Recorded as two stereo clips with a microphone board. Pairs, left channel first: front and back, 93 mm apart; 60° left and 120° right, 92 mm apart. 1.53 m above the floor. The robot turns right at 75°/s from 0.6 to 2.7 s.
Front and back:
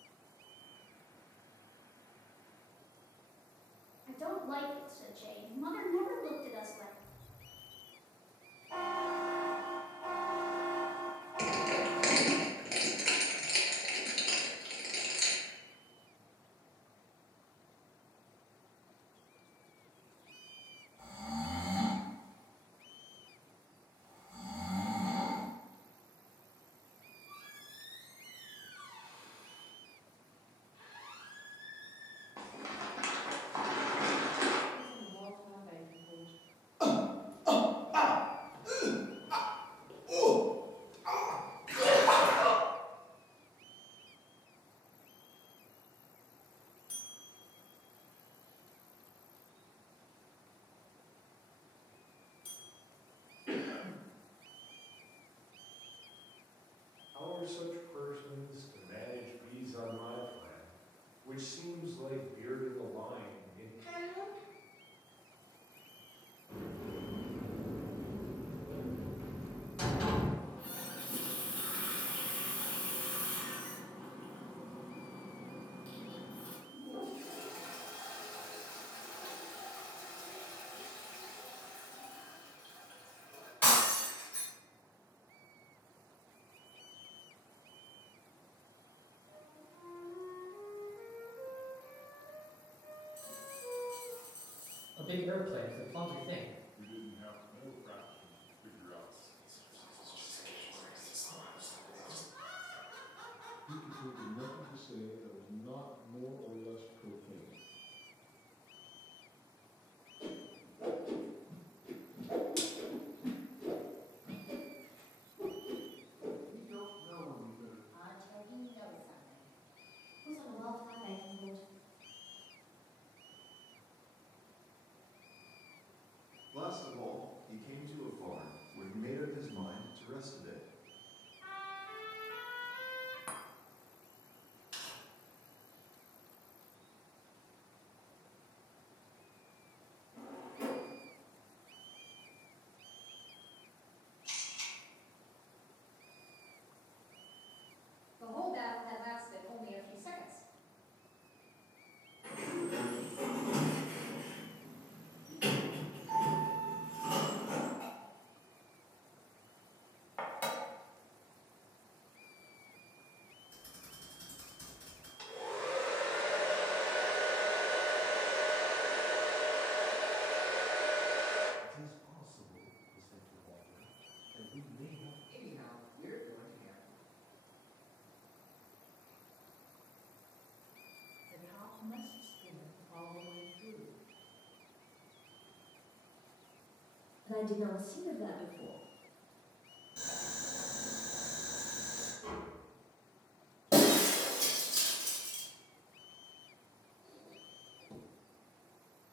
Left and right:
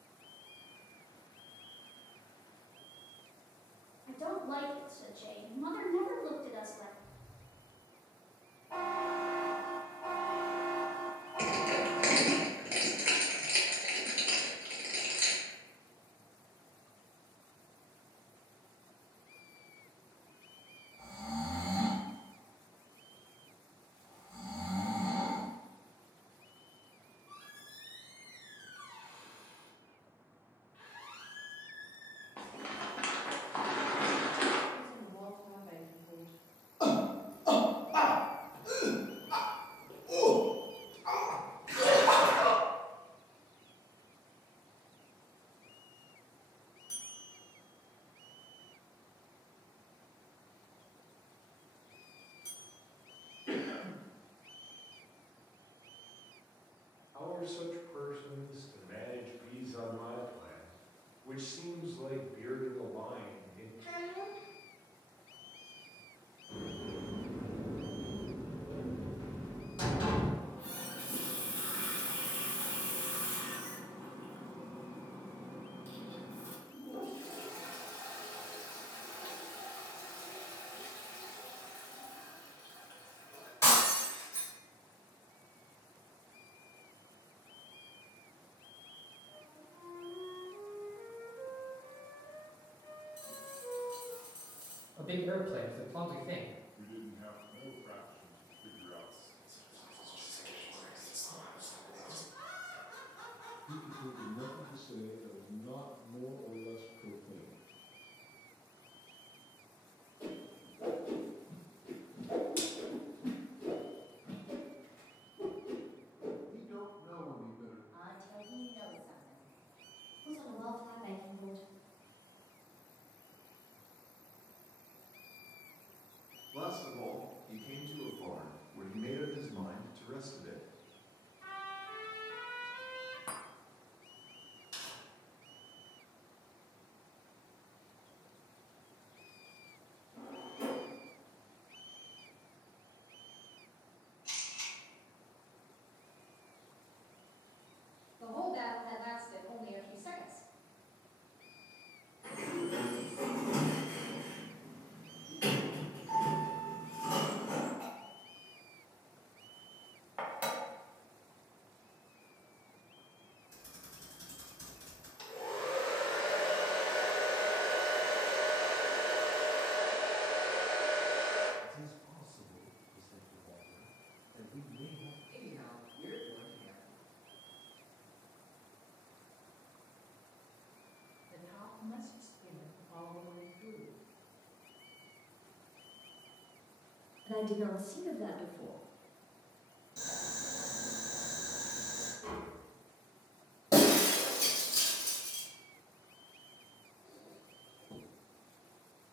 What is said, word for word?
I don't like it, said Jane. Mother never looked at us like How are such persons to manage bees on my plant, which seems like bearding a line in a big airplane is a clumsy thing. We didn't have no practice to figure out. He could be nothing to say that was not more or less profane. We don't know any better. I'll tell you, you know something. Who's on the wildfire making board? Last of all, he came to a farm where he made up his mind to rest a bit. The whole battle had lasted only a few seconds. Must spin all the way through. And I did not see of that before.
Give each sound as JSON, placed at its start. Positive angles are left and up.
{"t": 4.1, "sound": "a woman speaking", "azimuth_deg": 85, "distance_m": 1.2}
{"t": 7.0, "sound": "an explosion", "azimuth_deg": 15, "distance_m": 1.2}
{"t": 8.7, "sound": "a buzzer", "azimuth_deg": 120, "distance_m": 1.5}
{"t": 11.4, "sound": "crushing", "azimuth_deg": -85, "distance_m": 0.7}
{"t": 21.0, "sound": "snoring", "azimuth_deg": 65, "distance_m": 1.7}
{"t": 27.0, "sound": "a squeak", "azimuth_deg": -5, "distance_m": 0.9}
{"t": 32.4, "sound": "a rattle", "azimuth_deg": 130, "distance_m": 0.5}
{"t": 34.8, "sound": "a woman speaking", "azimuth_deg": 20, "distance_m": 0.8}
{"t": 36.8, "sound": "a shout", "azimuth_deg": 95, "distance_m": 0.7}
{"t": 41.7, "sound": "a splash", "azimuth_deg": -65, "distance_m": 0.7}
{"t": 46.9, "sound": "a bell", "azimuth_deg": 15, "distance_m": 0.8}
{"t": 53.5, "sound": "a cough", "azimuth_deg": 115, "distance_m": 1.4}
{"t": 57.1, "sound": "a man speaking", "azimuth_deg": 140, "distance_m": 1.2}
{"t": 63.8, "sound": "a child speaking", "azimuth_deg": 50, "distance_m": 1.3}
{"t": 66.5, "sound": "a sliding door", "azimuth_deg": 80, "distance_m": 1.2}
{"t": 70.4, "sound": "a running tap", "azimuth_deg": 60, "distance_m": 0.6}
{"t": 76.7, "sound": "a toilet flushing", "azimuth_deg": 95, "distance_m": 1.5}
{"t": 83.6, "sound": "breaking glass", "azimuth_deg": 55, "distance_m": 1.4}
{"t": 89.3, "sound": "a flute", "azimuth_deg": 80, "distance_m": 1.5}
{"t": 93.2, "sound": "a dropped coin", "azimuth_deg": -50, "distance_m": 1.0}
{"t": 95.0, "sound": "a man speaking", "azimuth_deg": 180, "distance_m": 1.0}
{"t": 96.8, "sound": "a man speaking", "azimuth_deg": 35, "distance_m": 1.7}
{"t": 99.1, "sound": "whispering", "azimuth_deg": -175, "distance_m": 1.1}
{"t": 102.3, "sound": "laughter", "azimuth_deg": 105, "distance_m": 1.7}
{"t": 103.7, "sound": "a man speaking", "azimuth_deg": 75, "distance_m": 0.7}
{"t": 110.2, "sound": "a whoosh", "azimuth_deg": 75, "distance_m": 1.1}
{"t": 116.5, "sound": "a man speaking", "azimuth_deg": 145, "distance_m": 0.5}
{"t": 117.9, "sound": "a woman speaking", "azimuth_deg": -5, "distance_m": 0.9}
{"t": 120.2, "sound": "a woman speaking", "azimuth_deg": 30, "distance_m": 1.4}
{"t": 126.5, "sound": "a man speaking", "azimuth_deg": 145, "distance_m": 0.8}
{"t": 131.4, "sound": "a trumpet", "azimuth_deg": 60, "distance_m": 1.8}
{"t": 133.3, "sound": "a chime", "azimuth_deg": 85, "distance_m": 0.5}
{"t": 134.7, "sound": "tearing paper", "azimuth_deg": 105, "distance_m": 1.3}
{"t": 140.1, "sound": "a drawer", "azimuth_deg": 40, "distance_m": 1.3}
{"t": 144.2, "sound": "a camera shutter", "azimuth_deg": 25, "distance_m": 1.2}
{"t": 148.2, "sound": "a woman speaking", "azimuth_deg": 60, "distance_m": 1.0}
{"t": 152.2, "sound": "a sliding door", "azimuth_deg": 110, "distance_m": 1.3}
{"t": 157.8, "sound": "cutlery clinking", "azimuth_deg": -55, "distance_m": 0.7}
{"t": 163.5, "sound": "typing on a keyboard", "azimuth_deg": 60, "distance_m": 1.5}
{"t": 165.2, "sound": "a hair dryer", "azimuth_deg": 75, "distance_m": 0.7}
{"t": 171.6, "sound": "a man speaking", "azimuth_deg": 80, "distance_m": 1.4}
{"t": 175.3, "sound": "a man speaking", "azimuth_deg": -170, "distance_m": 1.0}
{"t": 181.3, "sound": "a woman speaking", "azimuth_deg": 110, "distance_m": 0.6}
{"t": 187.3, "sound": "a woman speaking", "azimuth_deg": -30, "distance_m": 0.7}
{"t": 190.0, "sound": "boiling", "azimuth_deg": -110, "distance_m": 0.7}
{"t": 192.2, "sound": "tapping", "azimuth_deg": -175, "distance_m": 0.8}
{"t": 193.7, "sound": "breaking glass", "azimuth_deg": 45, "distance_m": 2.0}
{"t": 197.0, "sound": "a squeak", "azimuth_deg": 90, "distance_m": 0.5}